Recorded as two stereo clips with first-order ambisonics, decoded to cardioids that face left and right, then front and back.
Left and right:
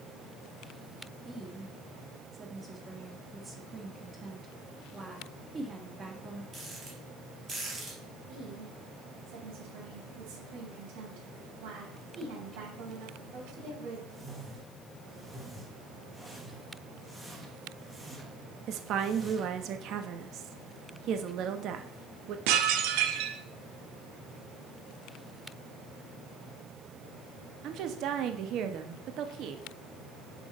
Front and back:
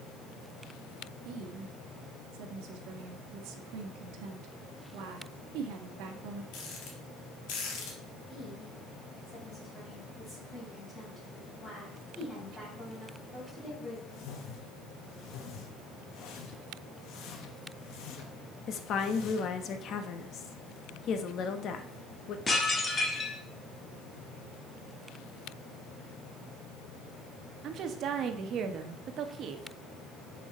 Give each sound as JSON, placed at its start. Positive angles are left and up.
{"t": 1.2, "sound": "a woman speaking", "azimuth_deg": -165, "distance_m": 1.5}
{"t": 6.5, "sound": "a rattle", "azimuth_deg": -20, "distance_m": 3.0}
{"t": 8.3, "sound": "a woman speaking", "azimuth_deg": -75, "distance_m": 4.5}
{"t": 14.1, "sound": "a whoosh", "azimuth_deg": -5, "distance_m": 1.3}
{"t": 18.7, "sound": "a woman speaking", "azimuth_deg": -50, "distance_m": 1.0}
{"t": 22.5, "sound": "dishes clattering", "azimuth_deg": -75, "distance_m": 1.3}
{"t": 27.6, "sound": "a woman speaking", "azimuth_deg": -130, "distance_m": 1.0}